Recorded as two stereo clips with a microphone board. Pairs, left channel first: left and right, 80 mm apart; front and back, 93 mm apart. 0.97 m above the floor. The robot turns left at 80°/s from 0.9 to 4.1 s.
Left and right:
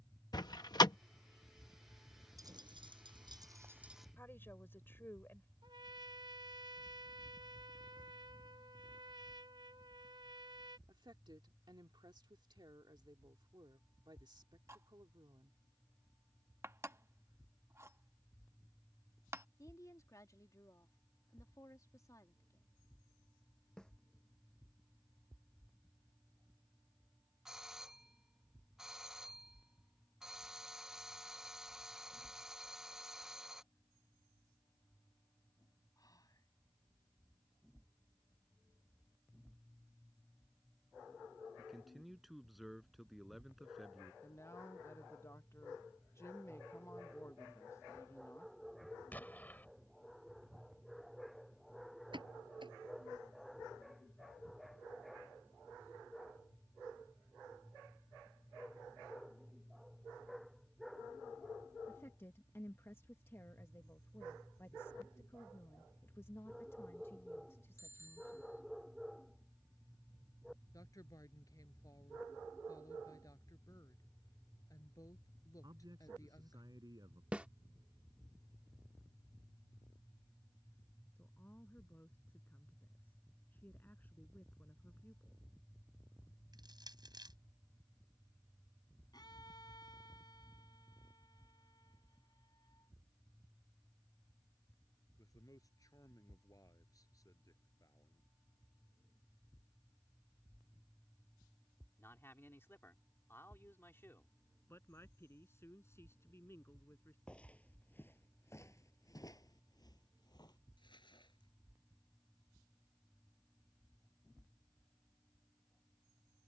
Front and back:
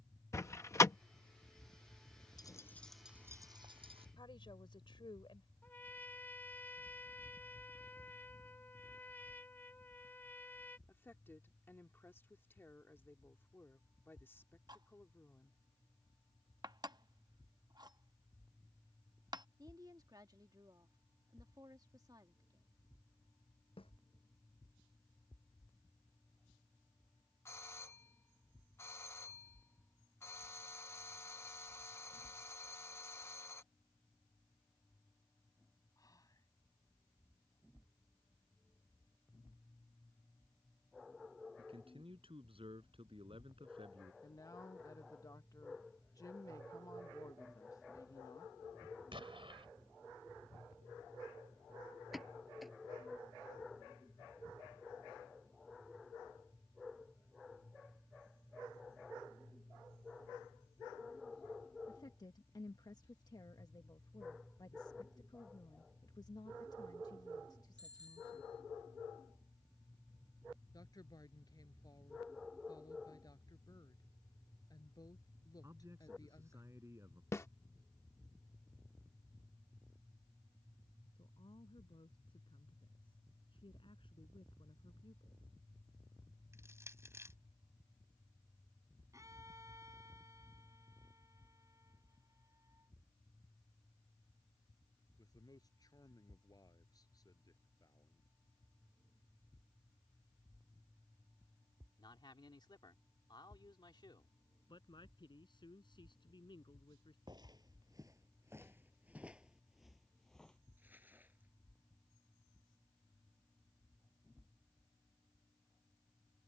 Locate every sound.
0.3 s a door slam: 55° left; by 1.0 s 50° left
2.4 s a dropped coin: 45° right; by 4.1 s straight behind
4.2 s a woman speaking: 30° left
5.6 s a trumpet: 70° right
10.9 s a woman speaking: 65° right
14.7 s cutlery clinking: 140° right
19.6 s a woman speaking: 135° left
23.8 s a snare drum: 10° left
27.4 s a doorbell: 10° right
36.0 s whispering: 50° left
41.6 s a man speaking: straight behind
44.2 s a man speaking: 40° left
49.1 s an explosion: 160° left
52.1 s a pop: 90° right
61.9 s a woman speaking: 35° left
67.8 s a bicycle bell: 140° left
70.7 s a woman speaking: 45° left
75.6 s a man speaking: 125° right
77.3 s a snare drum: 25° right
81.2 s a woman speaking: 25° left
86.5 s crushing: 120° right
89.1 s a violin: 125° left
95.2 s a man speaking: 45° left
102.0 s a man speaking: 30° left
104.7 s a man speaking: 30° left
107.3 s footsteps: 165° left; by 110.6 s 80° left
110.8 s crumpling: 110° left